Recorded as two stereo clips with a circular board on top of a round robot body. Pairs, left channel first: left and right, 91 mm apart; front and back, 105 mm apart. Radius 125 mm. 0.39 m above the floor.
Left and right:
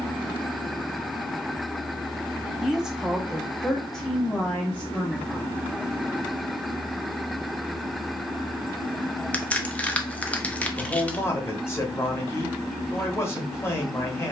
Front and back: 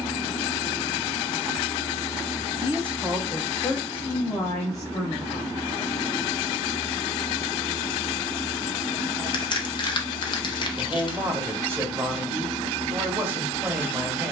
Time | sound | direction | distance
2.6 | a woman speaking | 160° right | 1.1 m
9.3 | a crack | 20° left | 0.7 m
10.8 | a man speaking | 125° left | 1.1 m